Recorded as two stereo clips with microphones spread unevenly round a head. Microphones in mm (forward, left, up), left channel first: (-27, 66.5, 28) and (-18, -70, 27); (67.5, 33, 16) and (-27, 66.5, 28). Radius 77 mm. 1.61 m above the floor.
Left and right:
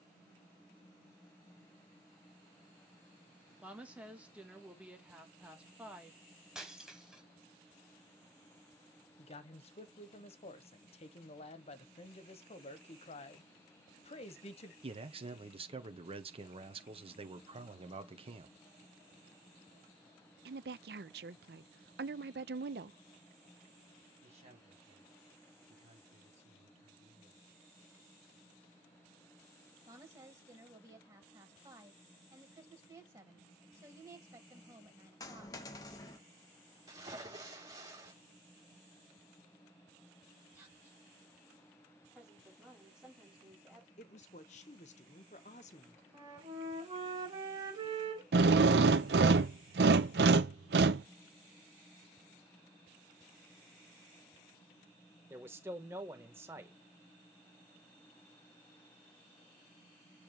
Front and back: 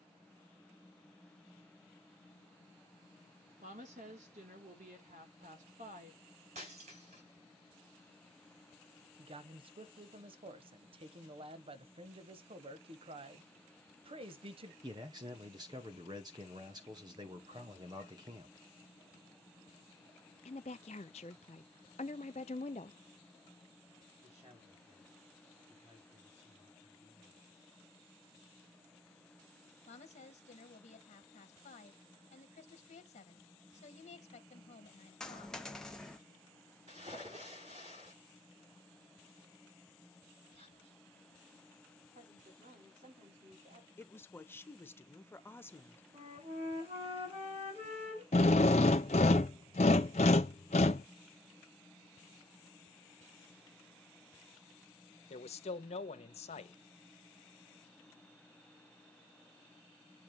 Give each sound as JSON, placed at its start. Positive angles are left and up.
{"t": 3.6, "sound": "a woman speaking", "azimuth_deg": -165, "distance_m": 2.0}
{"t": 6.5, "sound": "breaking glass", "azimuth_deg": -170, "distance_m": 3.5}
{"t": 9.2, "sound": "a man speaking", "azimuth_deg": 140, "distance_m": 1.1}
{"t": 14.8, "sound": "a man speaking", "azimuth_deg": -135, "distance_m": 1.4}
{"t": 20.4, "sound": "a woman speaking", "azimuth_deg": -65, "distance_m": 0.6}
{"t": 24.2, "sound": "a man speaking", "azimuth_deg": -135, "distance_m": 3.5}
{"t": 29.9, "sound": "a woman speaking", "azimuth_deg": -20, "distance_m": 1.2}
{"t": 35.2, "sound": "a dropped coin", "azimuth_deg": 70, "distance_m": 0.9}
{"t": 36.9, "sound": "a splash", "azimuth_deg": -150, "distance_m": 4.5}
{"t": 40.5, "sound": "whispering", "azimuth_deg": -155, "distance_m": 4.0}
{"t": 42.1, "sound": "a woman speaking", "azimuth_deg": -170, "distance_m": 5.0}
{"t": 44.0, "sound": "a woman speaking", "azimuth_deg": 50, "distance_m": 1.1}
{"t": 46.1, "sound": "a flute", "azimuth_deg": -145, "distance_m": 4.0}
{"t": 48.3, "sound": "a drill", "azimuth_deg": -65, "distance_m": 0.6}
{"t": 55.3, "sound": "a man speaking", "azimuth_deg": -10, "distance_m": 1.1}